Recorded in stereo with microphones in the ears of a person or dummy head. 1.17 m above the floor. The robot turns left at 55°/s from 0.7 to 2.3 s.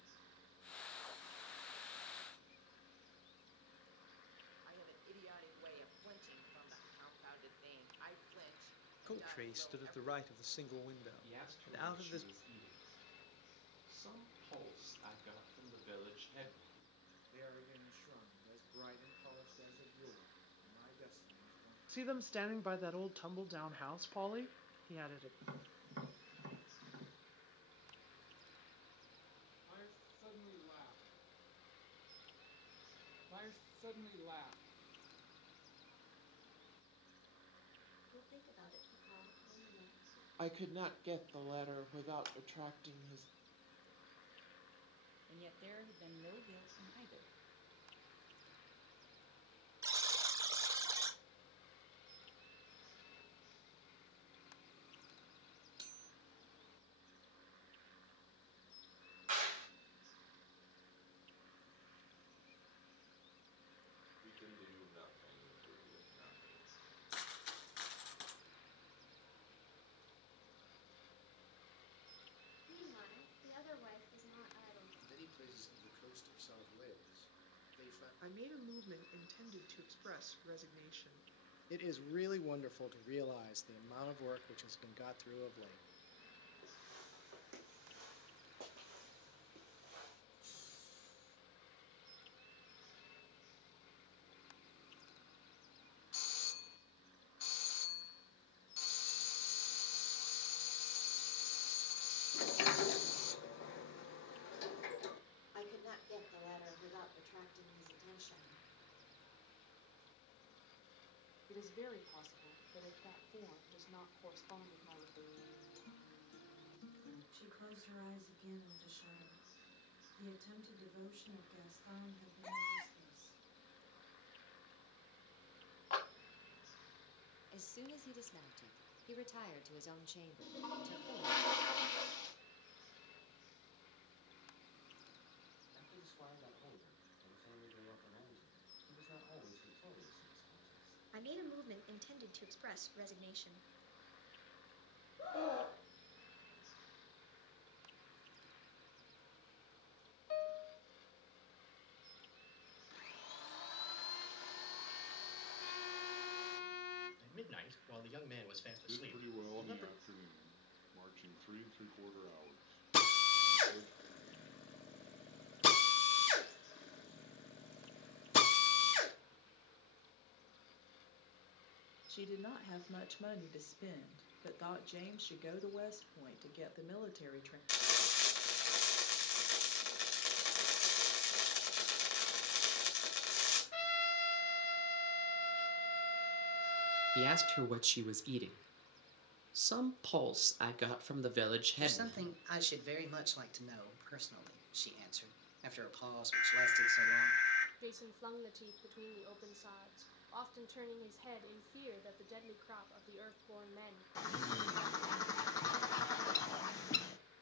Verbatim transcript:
Cold Tree stood at the right of the single window, he asked her and out of she the was eating. Some pulse I got from the village headman. They are again enshrined, as bright and polished as of yore, in my destinies once. See them standing by that old tumble-down house, Polly? He added it. Fire suddenly laughed. Fire suddenly laughed. We'll think about it, Papa, long enough. I could not get the letter without attracting his... And yet there had been no guilt in either. We can do nothing with nothing. Meanwhile, the other wife was not idle. In many places of the coast of South Wales, they found... I made a movement intended to express resignation. It is really wonderful to realize the amount of work which has been got through of late. I could not get the letter without attracting his attention. It is very possible that if that form does not correspond with my report... She closed her eyes again with a shudder. The attempted devotion of Gaston had been useless. As soon as he dismounted, he retired to his own chamber and took the letter. After the squire got older and the family grew up around him, he was not always victorious in his contest. I made a movement intended to express resignation. At midnight, while the young man was fast asleep... Did pretty well in the afternoon, marching three and three-quarter hours. She did not have much money to spend, but thought James should go to West Point to get the military training. He asked her what she was eating. Some pulse I got from the village headman. There's something I should very much like to know, personally, she answered, after a pause which lasted so long. Jason flung the teeth between the open sods, often turning his head in fear that the deadly crop of the earth-born men...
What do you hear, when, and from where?
4.7 s a woman speaking: 85° right, 0.8 m
9.1 s a man speaking: 50° left (ahead or behind), 0.6 m
11.2 s a man speaking: 40° right (ahead or behind), 2.0 m
17.3 s a man speaking: 55° right (ahead or behind), 1.0 m
21.9 s a woman speaking: 10° right (ahead or behind), 0.5 m
25.4 s tapping: 75° right (ahead or behind), 1.5 m
29.6 s a man speaking: 85° left, 2 m
33.3 s a man speaking: 15° right (ahead or behind), 1.3 m
38.1 s a woman speaking: 55° left (ahead or behind), 2 m
40.4 s a woman speaking: 30° right (ahead or behind), 0.7 m
42.2 s crushing: 50° right (ahead or behind), 1.9 m
45.3 s a woman speaking: 40° right (ahead or behind), 0.6 m
49.8 s a buzzer: 15° right (ahead or behind), 0.9 m
55.8 s cutlery clinking: 20° right (ahead or behind), 1.4 m
59.3 s a clap: 45° right (ahead or behind), 1.7 m
64.2 s a man speaking: 15° right (ahead or behind), 3 m
67.1 s a dropped coin: 70° left (ahead or behind), 3 m
72.7 s a woman speaking: 60° left (ahead or behind), 2.5 m
75.0 s a man speaking: 70° left (ahead or behind), 2.5 m
78.2 s a woman speaking: 60° right (ahead or behind), 0.8 m
81.7 s a man speaking: 65° left (ahead or behind), 0.6 m
86.6 s footsteps: 65° right (ahead or behind), 2.5 m; by 90.2 s 50° right (ahead or behind), 3 m
90.3 s laughter: 75° left (ahead or behind), 3.5 m
96.1 s a doorbell: 40° left (ahead or behind), 0.9 m
102.3 s a sliding door: 60° left (ahead or behind), 0.7 m
105.5 s a woman speaking: 80° left, 4 m
111.5 s a woman speaking: 25° left (ahead or behind), 1.3 m
115.2 s a guitar: 75° left (ahead or behind), 1.3 m
117.3 s a woman speaking: 65° right (ahead or behind), 3 m
122.4 s a baby crying: 15° left (ahead or behind), 1.1 m
125.9 s a clap: 40° left (ahead or behind), 2.5 m
127.5 s a woman speaking: 30° left (ahead or behind), 0.8 m
130.4 s a toilet flushing: 25° left (ahead or behind), 1.2 m
135.7 s a man speaking: 25° left (ahead or behind), 2.5 m
141.1 s a woman speaking: 65° right (ahead or behind), 0.9 m
145.2 s a scream: 35° left (ahead or behind), 2.5 m
150.3 s a piano: 50° left (ahead or behind), 0.9 m
152.9 s a blender: 55° left (ahead or behind), 0.8 m
155.6 s a violin: 65° left (ahead or behind), 1.1 m
157.2 s a man speaking: 10° left (ahead or behind), 1.9 m
158.9 s a man speaking: 30° right (ahead or behind), 0.8 m
162.9 s a drill: 40° left (ahead or behind), 1.3 m
172.1 s a woman speaking: 55° left (ahead or behind), 1.0 m
177.7 s frying: 80° left, 2.5 m
183.7 s a trumpet: 45° left (ahead or behind), 2 m
187.2 s a man speaking: 40° right (ahead or behind), 0.6 m
191.8 s a man speaking: 65° right (ahead or behind), 0.9 m
196.3 s an alarm: 80° left, 4.5 m
197.8 s a woman speaking: 15° right (ahead or behind), 0.7 m
204.2 s a bird: 20° left (ahead or behind), 0.7 m